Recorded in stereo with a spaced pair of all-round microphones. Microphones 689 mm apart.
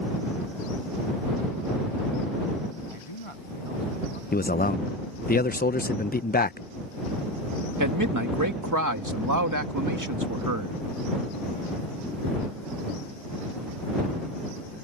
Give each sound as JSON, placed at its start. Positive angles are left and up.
{"t": 2.9, "sound": "a man speaking", "side_deg": 45}
{"t": 4.3, "sound": "a man speaking", "side_deg": 15}
{"t": 7.8, "sound": "a man speaking", "side_deg": -25}